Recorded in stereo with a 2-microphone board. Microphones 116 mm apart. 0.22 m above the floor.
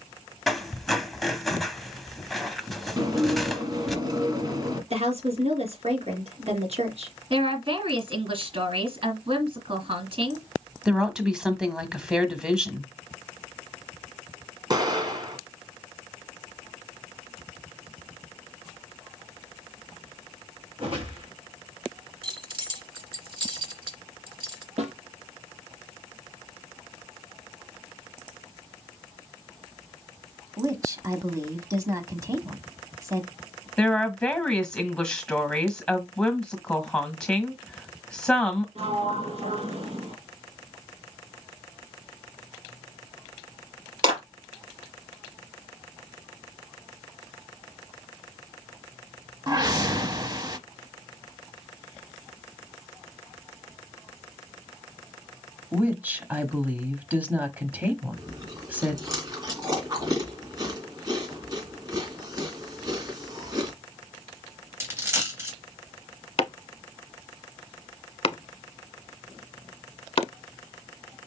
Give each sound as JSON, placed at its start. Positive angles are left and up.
{"t": 0.5, "sound": "a squeak", "side_deg": 0, "distance_m": 0.7}
{"t": 3.0, "sound": "dishes clattering", "side_deg": -40, "distance_m": 1.5}
{"t": 4.9, "sound": "a woman speaking", "side_deg": -65, "distance_m": 3.0}
{"t": 7.3, "sound": "a woman speaking", "side_deg": -55, "distance_m": 2.0}
{"t": 10.8, "sound": "a woman speaking", "side_deg": -5, "distance_m": 1.2}
{"t": 14.7, "sound": "an explosion", "side_deg": -40, "distance_m": 1.8}
{"t": 20.8, "sound": "a whoosh", "side_deg": -45, "distance_m": 3.5}
{"t": 22.2, "sound": "keys jangling", "side_deg": -50, "distance_m": 1.1}
{"t": 24.8, "sound": "a snare drum", "side_deg": -70, "distance_m": 3.0}
{"t": 30.6, "sound": "a woman speaking", "side_deg": -30, "distance_m": 1.1}
{"t": 33.8, "sound": "a woman speaking", "side_deg": 5, "distance_m": 1.3}
{"t": 38.8, "sound": "a sliding door", "side_deg": -70, "distance_m": 1.6}
{"t": 44.0, "sound": "a clap", "side_deg": -45, "distance_m": 3.5}
{"t": 49.5, "sound": "a whoosh", "side_deg": -35, "distance_m": 0.8}
{"t": 55.7, "sound": "a woman speaking", "side_deg": -15, "distance_m": 1.0}
{"t": 58.1, "sound": "chewing", "side_deg": -35, "distance_m": 2.5}
{"t": 64.8, "sound": "a dropped coin", "side_deg": -25, "distance_m": 2.5}
{"t": 66.4, "sound": "chopping", "side_deg": 55, "distance_m": 0.5}